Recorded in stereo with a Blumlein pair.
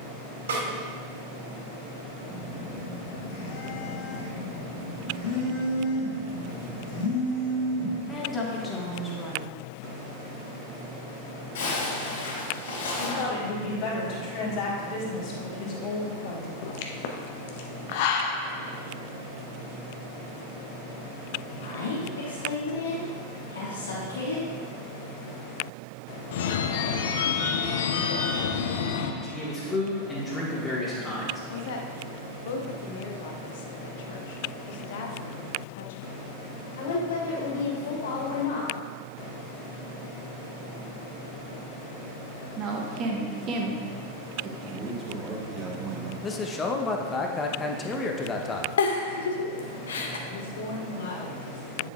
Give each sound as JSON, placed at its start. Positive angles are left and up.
{"t": 0.5, "sound": "a snare drum", "azimuth_deg": -65, "distance_m": 2.5}
{"t": 2.2, "sound": "a phone buzzing", "azimuth_deg": 50, "distance_m": 2.0}
{"t": 8.1, "sound": "a woman speaking", "azimuth_deg": 10, "distance_m": 1.6}
{"t": 11.6, "sound": "a zipper", "azimuth_deg": 65, "distance_m": 3.5}
{"t": 13.0, "sound": "a woman speaking", "azimuth_deg": 45, "distance_m": 2.5}
{"t": 16.6, "sound": "a pop", "azimuth_deg": 50, "distance_m": 0.8}
{"t": 21.5, "sound": "a woman speaking", "azimuth_deg": 70, "distance_m": 2.0}
{"t": 26.3, "sound": "a phone ringing", "azimuth_deg": 55, "distance_m": 0.6}
{"t": 29.2, "sound": "a man speaking", "azimuth_deg": 20, "distance_m": 1.7}
{"t": 31.5, "sound": "a woman speaking", "azimuth_deg": 55, "distance_m": 1.1}
{"t": 36.8, "sound": "a woman speaking", "azimuth_deg": 60, "distance_m": 3.0}
{"t": 42.6, "sound": "a woman speaking", "azimuth_deg": -30, "distance_m": 1.1}
{"t": 44.6, "sound": "a man speaking", "azimuth_deg": -20, "distance_m": 1.7}
{"t": 46.2, "sound": "a man speaking", "azimuth_deg": 20, "distance_m": 0.8}
{"t": 48.8, "sound": "a giggle", "azimuth_deg": 65, "distance_m": 0.8}
{"t": 50.3, "sound": "a woman speaking", "azimuth_deg": 60, "distance_m": 3.5}